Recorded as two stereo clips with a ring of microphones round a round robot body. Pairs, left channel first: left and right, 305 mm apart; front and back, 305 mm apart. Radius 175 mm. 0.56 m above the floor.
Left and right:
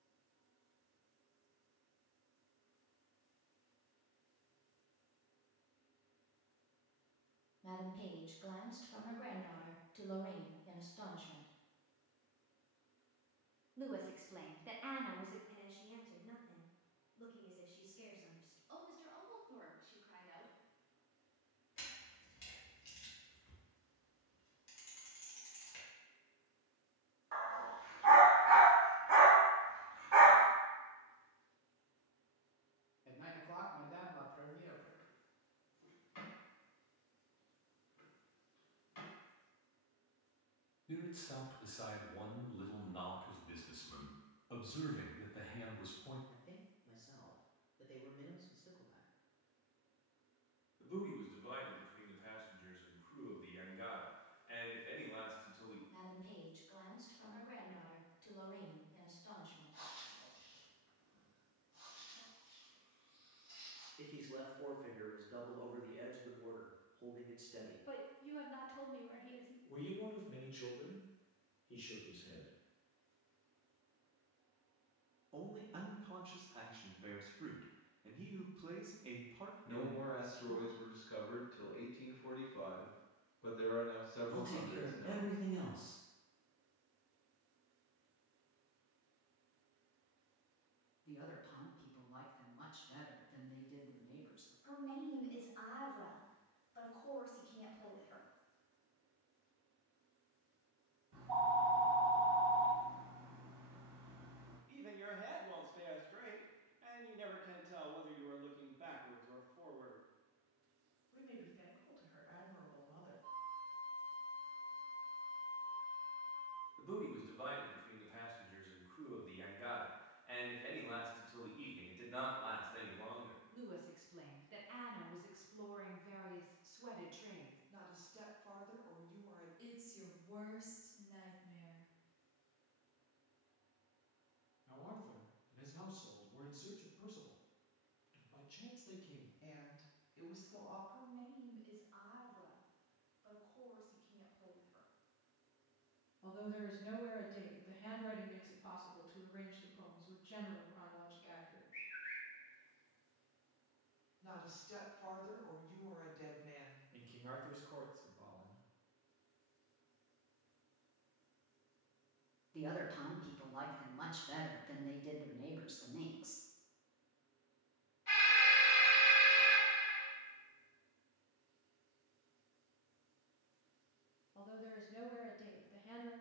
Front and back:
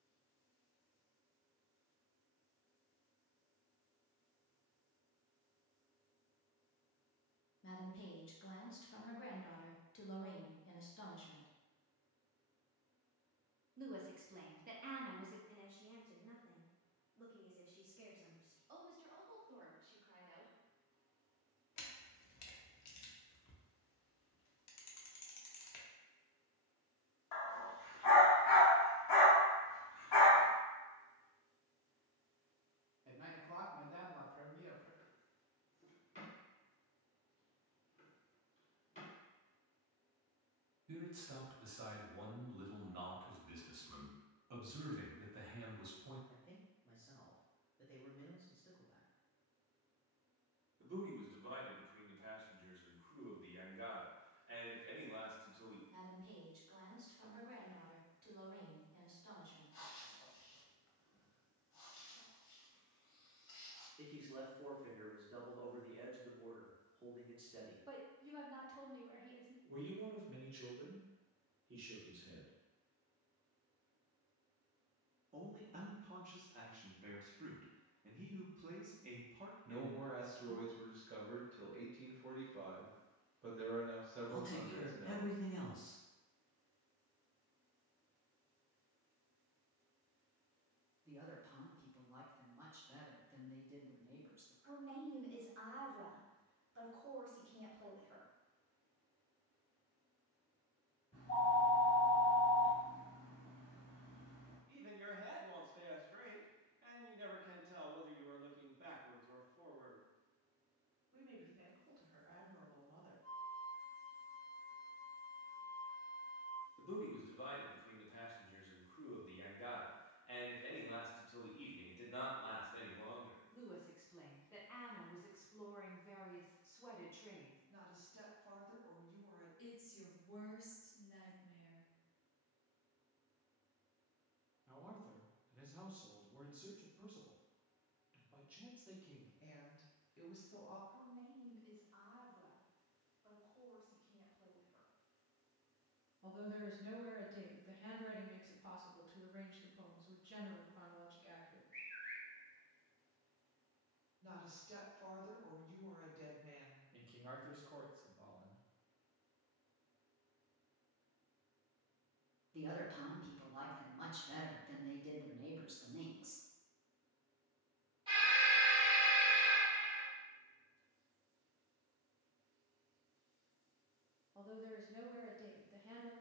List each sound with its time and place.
7.6 s a woman speaking: 25° left, 0.8 m
13.8 s a woman speaking: 170° right, 0.7 m
15.5 s a woman speaking: 80° left, 1.0 m
18.7 s a woman speaking: 125° right, 1.1 m
21.8 s a camera shutter: 35° left, 0.6 m
27.3 s a dog barking: 25° right, 0.7 m
33.0 s a man speaking: 130° left, 1.1 m
35.0 s a drawer: 65° left, 1.6 m
40.9 s a man speaking: 160° left, 1.0 m
46.3 s a man speaking: 75° left, 1.3 m
50.8 s a man speaking: 135° left, 1.7 m
55.9 s a woman speaking: 125° left, 1.7 m
59.7 s breathing: 35° left, 0.9 m
64.0 s a man speaking: 120° right, 0.9 m
67.9 s a woman speaking: 120° left, 0.7 m
69.7 s a man speaking: 135° left, 1.2 m
75.3 s a man speaking: 145° right, 0.7 m
79.7 s a man speaking: 130° left, 1.8 m
84.3 s a man speaking: 5° left, 0.9 m
91.0 s a woman speaking: 105° left, 1.1 m
94.6 s a woman speaking: 140° left, 1.4 m
101.1 s a phone ringing: 70° right, 0.8 m
104.7 s a man speaking: 145° right, 0.8 m
111.1 s a woman speaking: 125° left, 1.8 m
113.2 s a flute: 110° right, 0.8 m
116.8 s a man speaking: 10° left, 0.9 m
123.5 s a woman speaking: 80° right, 0.8 m
127.7 s a woman speaking: 155° right, 1.1 m
129.6 s a woman speaking: 15° right, 1.2 m
134.7 s a man speaking: 95° left, 0.9 m
139.4 s a woman speaking: 50° left, 1.3 m
140.9 s a woman speaking: 110° right, 1.0 m
146.2 s a woman speaking: 140° left, 1.6 m
151.7 s a bird: 120° left, 1.0 m
154.2 s a woman speaking: 115° left, 1.8 m
156.9 s a man speaking: 125° right, 0.7 m
162.5 s a woman speaking: 170° left, 1.0 m
168.1 s an alarm: 110° left, 1.7 m
174.3 s a woman speaking: 115° left, 0.8 m